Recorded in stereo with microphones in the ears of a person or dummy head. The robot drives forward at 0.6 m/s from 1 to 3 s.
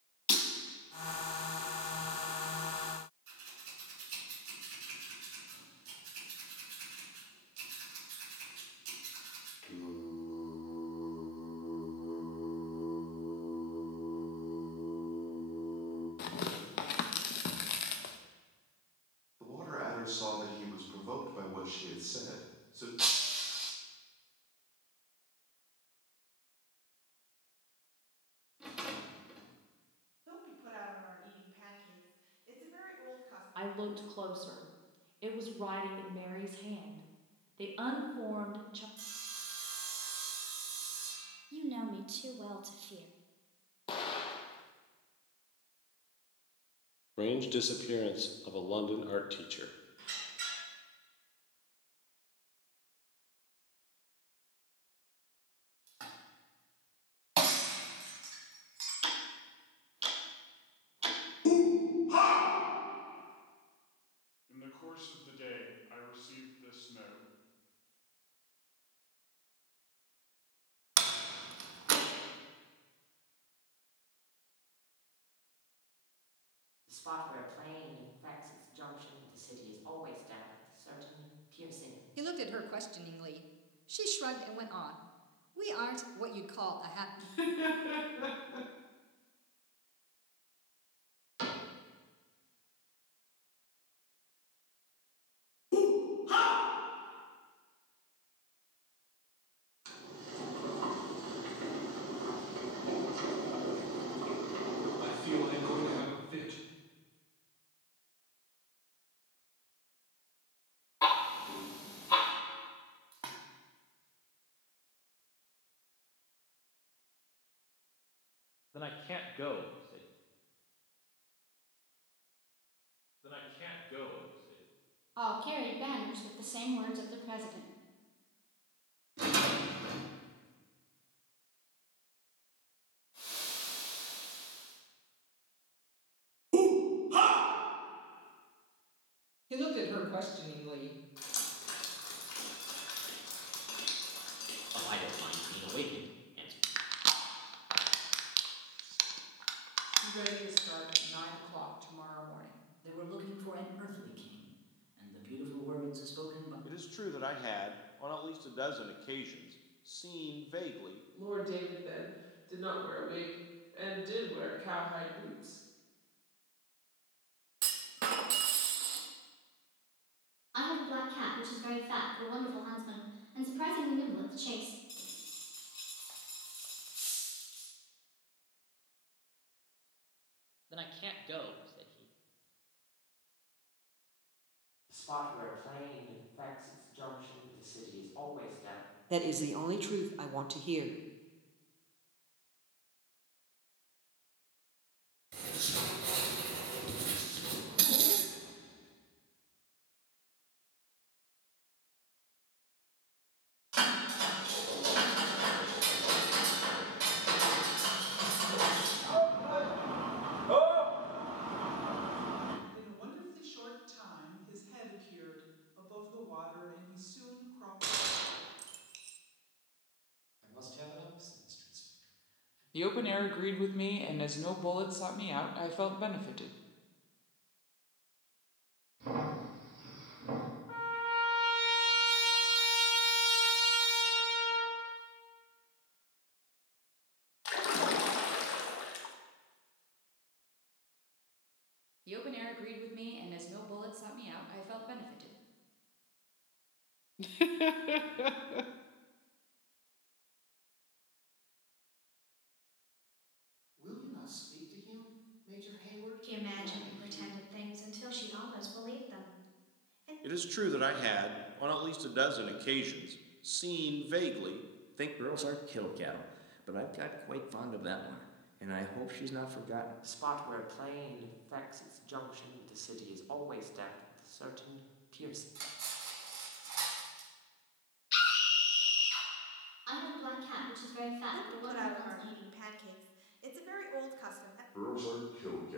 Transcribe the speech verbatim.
The water adder saw that he was provoked by what she had said, so I looked closer. It was writing in Mary's hand. The unformed ch- You know me too well to fear. Strange disappearance of a London art teacher. In the course of the day, I received this note. The spot where a plane inflects its junction with the city is always damp with a certain piercing. He looked at her questioningly. She shrugged and went on. We aren't what you'd call a happy... Then I can't go, said he. Then I can't go, said he. I'll carry banners with the same words of the president. He looked at her questioningly. Oh, I don't mind being awakened. Ready to start at nine o'clock tomorrow morning. They were looking for an earthly king, and the beautiful words spoken by... It is true that I had, on at least a dozen occasions, seen vaguely... Lord David, then, did not wear a wig, and did wear cowhide boots. I have a black cat, which is very fat, but a wonderful huntsman, and surprisingly nimble at the chase. Then I can't go, said he. The spot where a plane inflects its junction with the city is always damp. That is the only truth I want to hear. The open air agreed with me, and as no bullets sought me out, I felt benefited. The open air agreed with me, and as no bullets sought me out, I felt benefited. Speak to him, Major Hayward? He imagined and pretended things until she almost believed them. And it is true that I had, on at least a dozen occasions, seen vaguely... Think girls are kill cattle, but I've got quite fond of that one, and I hope she's not forgotten. The spot where a plane inflects its junction with the city is always damp with a certain piercing. I have a black cat, which is very fat. Put out our eating pancakes. It's a very old custom. Girls are kill cattle.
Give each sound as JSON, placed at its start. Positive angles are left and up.
{"t": 0.3, "sound": "breaking glass", "side_deg": 40, "distance_m": 3.5}
{"t": 3.3, "sound": "scissors", "side_deg": -70, "distance_m": 3.5}
{"t": 9.6, "sound": "singing", "side_deg": 35, "distance_m": 1.5}
{"t": 16.2, "sound": "tearing paper", "side_deg": 50, "distance_m": 0.7}
{"t": 19.4, "sound": "a man speaking", "side_deg": -20, "distance_m": 2.5}
{"t": 23.0, "sound": "breaking glass", "side_deg": 0, "distance_m": 0.8}
{"t": 28.6, "sound": "a rattle", "side_deg": 0, "distance_m": 1.6}
{"t": 30.3, "sound": "a woman speaking", "side_deg": -60, "distance_m": 2.5}
{"t": 33.5, "sound": "a woman speaking", "side_deg": -25, "distance_m": 1.5}
{"t": 39.0, "sound": "sawing", "side_deg": -65, "distance_m": 3.0}
{"t": 41.5, "sound": "a woman speaking", "side_deg": -25, "distance_m": 1.0}
{"t": 43.9, "sound": "an explosion", "side_deg": 30, "distance_m": 0.7}
{"t": 47.2, "sound": "a man speaking", "side_deg": 40, "distance_m": 0.7}
{"t": 50.0, "sound": "a squeak", "side_deg": -50, "distance_m": 1.4}
{"t": 55.9, "sound": "a splash", "side_deg": -70, "distance_m": 2.5}
{"t": 57.4, "sound": "breaking glass", "side_deg": -30, "distance_m": 1.6}
{"t": 59.0, "sound": "ticking", "side_deg": -35, "distance_m": 0.8}
{"t": 61.5, "sound": "a shout", "side_deg": 60, "distance_m": 1.2}
{"t": 64.5, "sound": "a man speaking", "side_deg": 45, "distance_m": 2.5}
{"t": 71.0, "sound": "a door slam", "side_deg": -70, "distance_m": 1.1}
{"t": 76.9, "sound": "a woman speaking", "side_deg": -75, "distance_m": 4.0}
{"t": 82.2, "sound": "a woman speaking", "side_deg": -75, "distance_m": 0.7}
{"t": 87.2, "sound": "laughter", "side_deg": 70, "distance_m": 2.5}
{"t": 91.4, "sound": "a cupboard door", "side_deg": -75, "distance_m": 3.5}
{"t": 95.7, "sound": "a shout", "side_deg": 60, "distance_m": 0.6}
{"t": 99.8, "sound": "boiling", "side_deg": -80, "distance_m": 3.5}
{"t": 105.0, "sound": "a man speaking", "side_deg": -35, "distance_m": 3.5}
{"t": 111.0, "sound": "ticking", "side_deg": 20, "distance_m": 1.5}
{"t": 113.1, "sound": "a splash", "side_deg": -30, "distance_m": 0.9}
{"t": 118.7, "sound": "a man speaking", "side_deg": 15, "distance_m": 0.5}
{"t": 123.2, "sound": "a man speaking", "side_deg": 55, "distance_m": 2.0}
{"t": 125.2, "sound": "a woman speaking", "side_deg": -25, "distance_m": 1.4}
{"t": 129.2, "sound": "a rattle", "side_deg": -60, "distance_m": 3.0}
{"t": 133.1, "sound": "frying", "side_deg": 25, "distance_m": 1.9}
{"t": 136.5, "sound": "a shout", "side_deg": -45, "distance_m": 0.6}
{"t": 139.5, "sound": "a woman speaking", "side_deg": -35, "distance_m": 1.8}
{"t": 141.2, "sound": "dripping", "side_deg": 80, "distance_m": 2.0}
{"t": 144.7, "sound": "a man speaking", "side_deg": -20, "distance_m": 1.6}
{"t": 146.6, "sound": "crushing", "side_deg": -60, "distance_m": 0.7}
{"t": 150.0, "sound": "a woman speaking", "side_deg": -70, "distance_m": 1.7}
{"t": 152.8, "sound": "a man speaking", "side_deg": -80, "distance_m": 2.5}
{"t": 156.7, "sound": "a man speaking", "side_deg": 15, "distance_m": 0.5}
{"t": 161.1, "sound": "a woman speaking", "side_deg": -40, "distance_m": 3.5}
{"t": 167.6, "sound": "a clunk", "side_deg": -40, "distance_m": 0.6}
{"t": 170.5, "sound": "a woman speaking", "side_deg": -55, "distance_m": 3.5}
{"t": 174.9, "sound": "a dropped coin", "side_deg": 20, "distance_m": 1.5}
{"t": 180.7, "sound": "a man speaking", "side_deg": -20, "distance_m": 1.0}
{"t": 184.9, "sound": "a woman speaking", "side_deg": 35, "distance_m": 3.0}
{"t": 189.1, "sound": "a woman speaking", "side_deg": -35, "distance_m": 0.6}
{"t": 195.3, "sound": "writing", "side_deg": -55, "distance_m": 3.5}
{"t": 197.7, "sound": "a zipper", "side_deg": -25, "distance_m": 0.6}
{"t": 203.7, "sound": "dishes clattering", "side_deg": -70, "distance_m": 3.5}
{"t": 209.0, "sound": "a shout", "side_deg": -40, "distance_m": 1.3}
{"t": 212.7, "sound": "a woman speaking", "side_deg": -85, "distance_m": 3.5}
{"t": 217.8, "sound": "a gunshot", "side_deg": -55, "distance_m": 0.7}
{"t": 220.4, "sound": "a man speaking", "side_deg": -80, "distance_m": 3.5}
{"t": 222.7, "sound": "a woman speaking", "side_deg": 20, "distance_m": 0.6}
{"t": 229.0, "sound": "a crack", "side_deg": -45, "distance_m": 2.5}
{"t": 230.7, "sound": "a trumpet", "side_deg": 25, "distance_m": 1.9}
{"t": 237.4, "sound": "a splash", "side_deg": 65, "distance_m": 0.9}
{"t": 242.1, "sound": "a woman speaking", "side_deg": -45, "distance_m": 0.7}
{"t": 247.2, "sound": "laughter", "side_deg": 40, "distance_m": 0.5}
{"t": 253.8, "sound": "a man speaking", "side_deg": -40, "distance_m": 3.5}
{"t": 256.2, "sound": "a woman speaking", "side_deg": -55, "distance_m": 3.0}
{"t": 260.2, "sound": "a man speaking", "side_deg": -40, "distance_m": 0.6}
{"t": 265.2, "sound": "a man speaking", "side_deg": -50, "distance_m": 0.5}
{"t": 270.0, "sound": "a woman speaking", "side_deg": -80, "distance_m": 1.2}
{"t": 275.6, "sound": "cutlery clinking", "side_deg": -70, "distance_m": 2.5}
{"t": 278.1, "sound": "a scream", "side_deg": 60, "distance_m": 2.0}
{"t": 279.9, "sound": "a woman speaking", "side_deg": -85, "distance_m": 4.0}
{"t": 281.3, "sound": "a woman speaking", "side_deg": -70, "distance_m": 1.2}
{"t": 284.7, "sound": "a man speaking", "side_deg": 10, "distance_m": 3.0}